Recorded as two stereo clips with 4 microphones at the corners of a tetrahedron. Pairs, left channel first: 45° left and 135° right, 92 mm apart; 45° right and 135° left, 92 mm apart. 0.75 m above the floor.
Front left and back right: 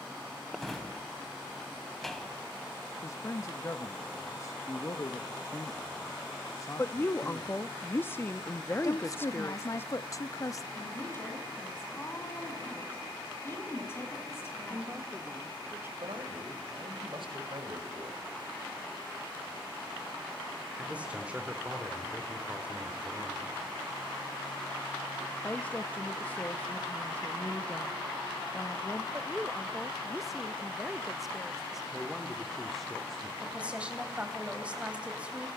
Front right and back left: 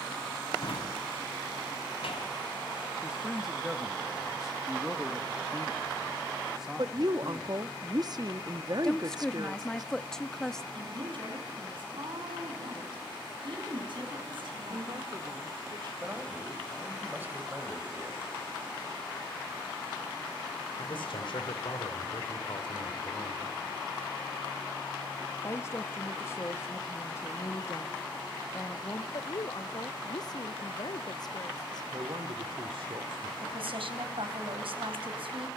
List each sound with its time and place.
0.6 s a drawer: 40° right, 2.5 m
3.0 s a man speaking: 55° left, 1.3 m
6.8 s a woman speaking: 110° left, 0.9 m
8.8 s a woman speaking: 35° left, 0.9 m
10.8 s a woman speaking: 110° left, 6.5 m
14.7 s a woman speaking: 165° left, 2 m
16.0 s a man speaking: 155° right, 4.5 m
20.8 s a man speaking: 60° right, 3 m
25.4 s a woman speaking: 15° right, 1.2 m
29.1 s a woman speaking: 50° right, 0.6 m
31.9 s a man speaking: 135° left, 1.9 m
33.4 s a woman speaking: 150° left, 3.5 m